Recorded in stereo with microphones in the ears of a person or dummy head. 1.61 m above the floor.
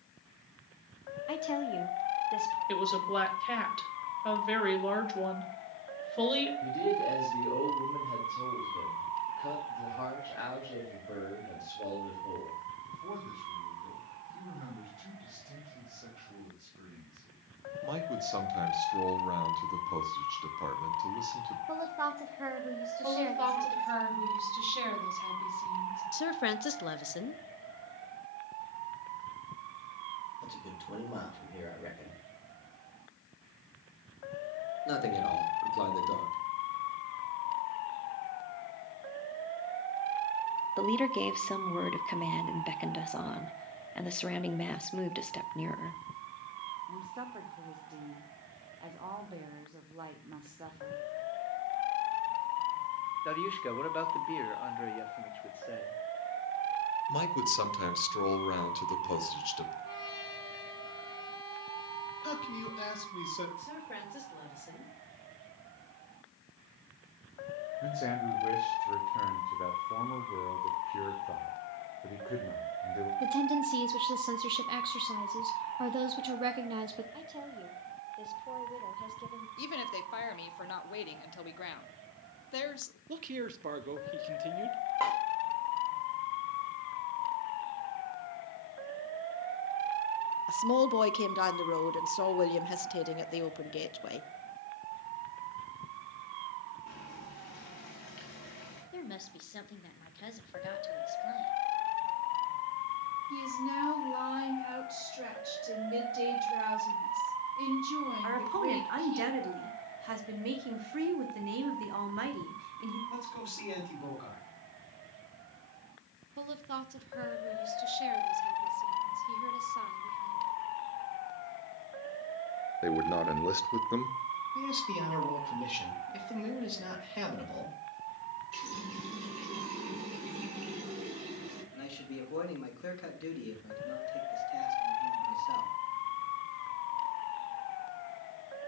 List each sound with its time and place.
1.3 s a woman speaking: 25° left (ahead or behind), 0.9 m
2.7 s a woman speaking: 5° left (ahead or behind), 1.8 m
6.6 s a man speaking: 15° left (ahead or behind), 2.5 m
12.9 s a man speaking: 40° right (ahead or behind), 3 m
17.8 s a man speaking: 25° right (ahead or behind), 0.8 m
21.7 s a woman speaking: 15° right (ahead or behind), 0.9 m
23.0 s a woman speaking: 15° right (ahead or behind), 4.5 m
26.1 s a woman speaking: 60° left (ahead or behind), 0.6 m
30.4 s a man speaking: 20° left (ahead or behind), 5 m
34.9 s a man speaking: 75° left (ahead or behind), 1.9 m
40.8 s a woman speaking: 5° left (ahead or behind), 0.6 m
46.9 s a woman speaking: 25° right (ahead or behind), 0.9 m
53.2 s a man speaking: 10° left (ahead or behind), 0.7 m
57.1 s a man speaking: 75° left (ahead or behind), 1.2 m
59.8 s a trumpet: 25° left (ahead or behind), 3.5 m
62.2 s a man speaking: 35° left (ahead or behind), 2 m
63.6 s a woman speaking: 15° left (ahead or behind), 3 m
67.8 s a man speaking: 25° left (ahead or behind), 1.0 m
73.2 s a woman speaking: 30° right (ahead or behind), 0.6 m
77.1 s a woman speaking: 25° right (ahead or behind), 1.0 m
79.6 s a woman speaking: 65° left (ahead or behind), 0.9 m
83.1 s a man speaking: 45° right (ahead or behind), 0.8 m
85.0 s a pop: 15° right (ahead or behind), 2.5 m
90.5 s a woman speaking: 70° left (ahead or behind), 0.5 m
96.9 s boiling: 45° left (ahead or behind), 2 m
98.9 s a woman speaking: 50° left (ahead or behind), 1.1 m
103.3 s a woman speaking: 55° right (ahead or behind), 1.5 m
108.2 s a woman speaking: 60° right (ahead or behind), 1.1 m
113.1 s a man speaking: 30° left (ahead or behind), 3.5 m
116.4 s a woman speaking: 65° right (ahead or behind), 0.9 m
122.8 s a man speaking: 15° left (ahead or behind), 0.6 m
124.5 s a man speaking: centre (ahead or behind), 5 m
128.5 s a running tap: 40° right (ahead or behind), 3 m
131.7 s a man speaking: 70° left (ahead or behind), 1.8 m